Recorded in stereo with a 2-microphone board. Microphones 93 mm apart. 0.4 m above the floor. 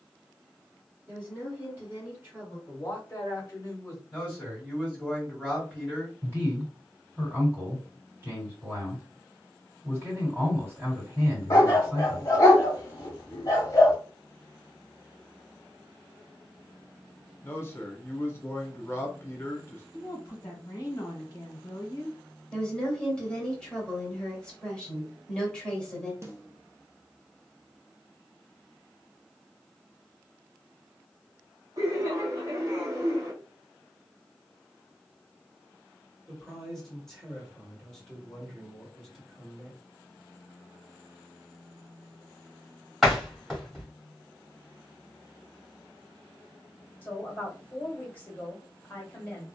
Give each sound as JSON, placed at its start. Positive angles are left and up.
{"t": 1.1, "sound": "a woman speaking", "side_deg": -20, "distance_m": 1.1}
{"t": 2.7, "sound": "a man speaking", "side_deg": 20, "distance_m": 1.2}
{"t": 4.1, "sound": "a man speaking", "side_deg": -15, "distance_m": 1.9}
{"t": 6.2, "sound": "a man speaking", "side_deg": -25, "distance_m": 1.7}
{"t": 11.5, "sound": "a dog barking", "side_deg": 40, "distance_m": 0.9}
{"t": 17.4, "sound": "a man speaking", "side_deg": 25, "distance_m": 0.8}
{"t": 19.9, "sound": "a woman speaking", "side_deg": 30, "distance_m": 0.9}
{"t": 22.5, "sound": "a woman speaking", "side_deg": 10, "distance_m": 1.5}
{"t": 26.2, "sound": "a snare drum", "side_deg": -30, "distance_m": 0.5}
{"t": 31.8, "sound": "laughter", "side_deg": -40, "distance_m": 1.3}
{"t": 36.3, "sound": "a man speaking", "side_deg": 5, "distance_m": 1.5}
{"t": 43.0, "sound": "a door slam", "side_deg": 0, "distance_m": 1.5}
{"t": 47.0, "sound": "a woman speaking", "side_deg": 20, "distance_m": 1.4}